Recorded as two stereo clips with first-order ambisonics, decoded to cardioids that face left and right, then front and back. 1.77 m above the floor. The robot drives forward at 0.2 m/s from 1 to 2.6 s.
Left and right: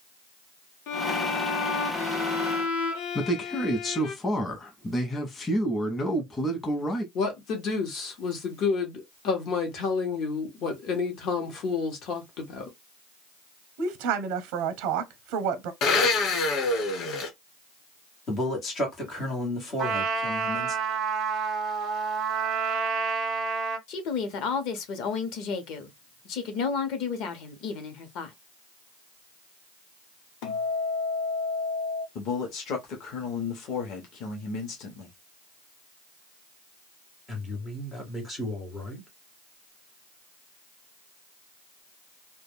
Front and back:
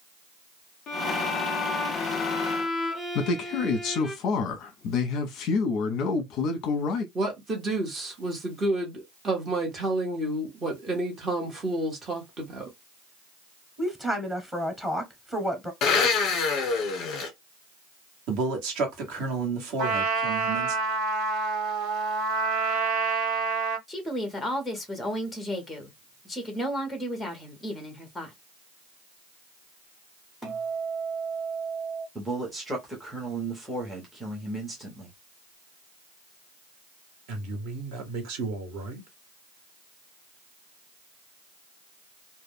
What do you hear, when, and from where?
0.9 s a violin: 55° left, 0.8 m; by 4.2 s 80° left, 0.7 m
3.1 s a man speaking: 20° left, 0.6 m
7.2 s a woman speaking: 115° left, 1.0 m
13.8 s a woman speaking: 105° right, 0.7 m
15.8 s a blender: 45° left, 1.0 m
18.3 s a man speaking: 150° left, 1.1 m
19.8 s a trumpet: 150° right, 0.7 m
23.9 s a woman speaking: 85° left, 0.7 m
30.4 s a guitar: 90° left, 0.9 m
32.1 s a man speaking: 95° left, 0.8 m
37.3 s a man speaking: 170° left, 1.0 m